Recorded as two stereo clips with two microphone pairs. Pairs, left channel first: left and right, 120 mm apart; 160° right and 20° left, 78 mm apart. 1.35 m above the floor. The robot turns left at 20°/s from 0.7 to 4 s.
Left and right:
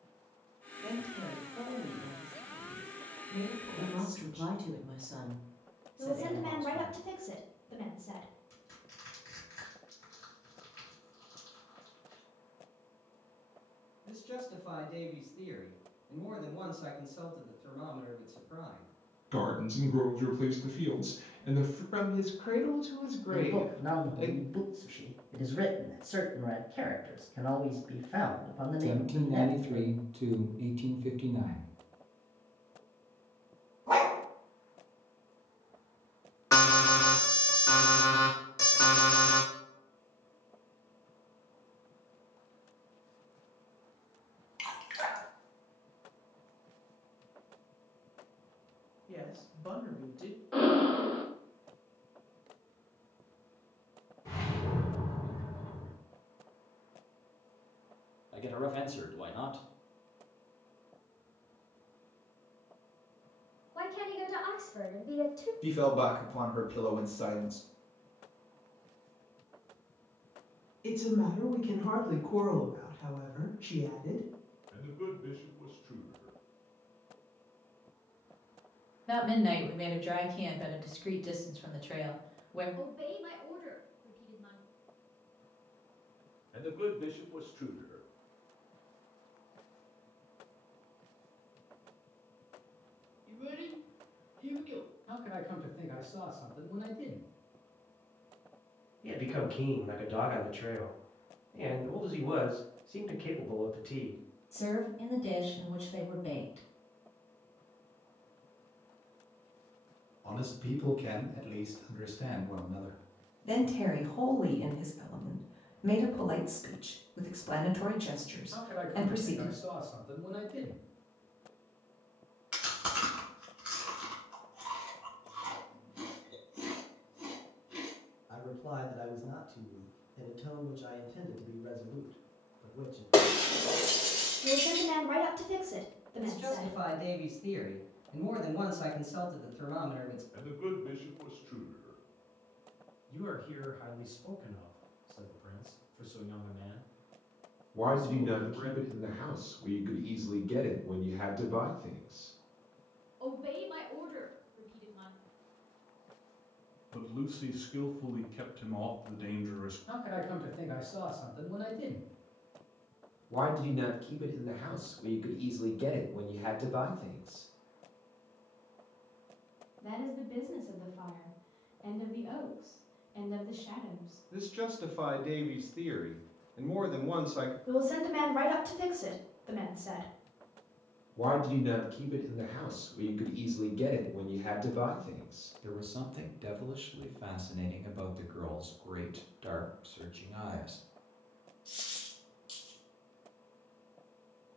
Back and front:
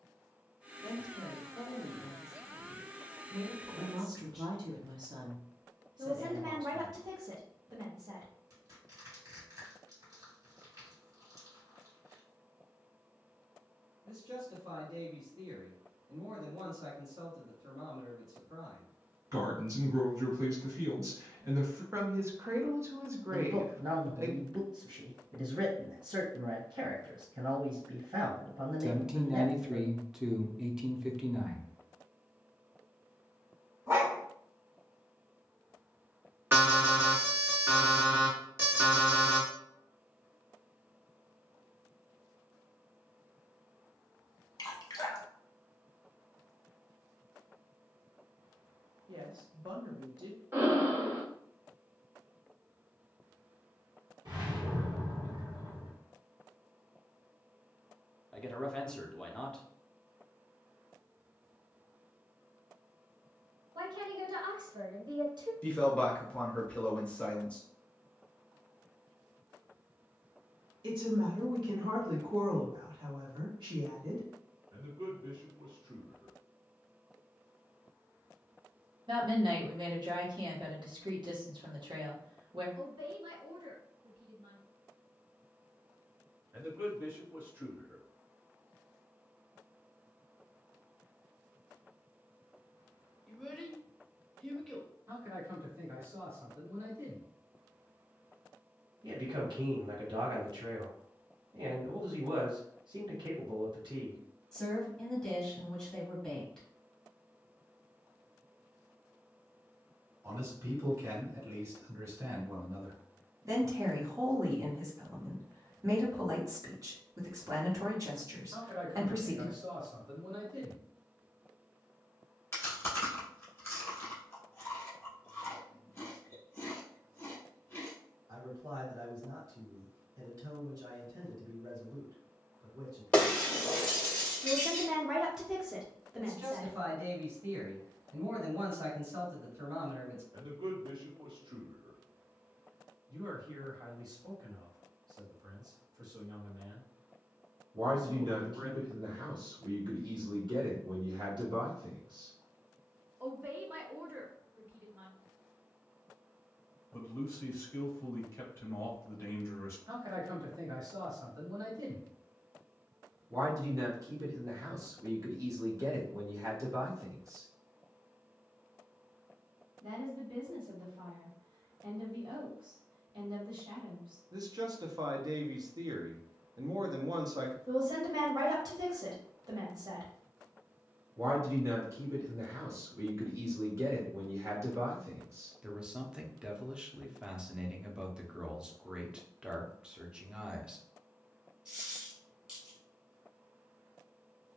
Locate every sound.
0.8 s a woman speaking: 170° left, 0.8 m; by 4.8 s 110° left, 0.8 m
3.8 s a woman speaking: 5° right, 0.7 m; by 7.0 s 10° right, 0.7 m
6.0 s a woman speaking: 60° left, 0.7 m
8.5 s crushing: 35° left, 1.6 m
14.1 s a man speaking: 45° left, 1.0 m
19.3 s a man speaking: 70° left, 1.5 m
21.9 s a woman speaking: 70° left, 0.6 m
23.3 s a man speaking: 5° left, 1.5 m
28.8 s a man speaking: 65° right, 0.5 m
33.9 s a dog barking: 65° left, 1.6 m
36.5 s an alarm: 50° left, 1.1 m
44.6 s dripping: 175° right, 0.7 m
49.1 s a woman speaking: 5° left, 0.7 m
50.5 s breathing: 10° left, 0.8 m
54.2 s a whoosh: 30° left, 1.3 m
58.3 s a man speaking: 120° left, 0.6 m
63.8 s a woman speaking: 35° left, 0.6 m
65.6 s a man speaking: 125° left, 0.8 m
70.8 s a woman speaking: 20° left, 0.9 m
74.7 s a man speaking: 10° left, 1.4 m
79.1 s a woman speaking: 5° left, 1.0 m
82.8 s a woman speaking: straight ahead, 1.5 m
86.5 s a man speaking: 80° left, 1.2 m
93.3 s a child speaking: 75° right, 0.8 m
95.1 s a man speaking: 75° left, 1.4 m
99.0 s a man speaking: 10° left, 1.4 m
104.5 s a woman speaking: 115° left, 0.9 m
110.2 s a man speaking: 70° left, 1.5 m
113.5 s a woman speaking: 60° left, 1.0 m
118.5 s a man speaking: straight ahead, 1.2 m
122.5 s chewing: 165° right, 1.0 m
128.3 s a man speaking: 60° left, 1.4 m
133.1 s breaking glass: 135° left, 1.2 m
134.4 s a woman speaking: 65° right, 0.6 m
136.2 s a man speaking: 70° left, 1.4 m
140.3 s a man speaking: 15° left, 1.0 m
143.1 s a man speaking: 50° left, 0.9 m
147.7 s a man speaking: 5° left, 0.9 m
153.2 s a woman speaking: 50° right, 0.7 m
156.9 s a man speaking: 145° left, 0.9 m
159.9 s a man speaking: 55° left, 1.0 m
163.3 s a man speaking: 65° left, 0.9 m
169.8 s a woman speaking: 30° left, 1.3 m
174.3 s a man speaking: 10° right, 0.5 m
177.7 s a woman speaking: 15° right, 1.0 m
181.2 s a man speaking: 70° left, 1.0 m
185.6 s a man speaking: 60° right, 0.6 m
191.7 s a dropped coin: 95° left, 1.6 m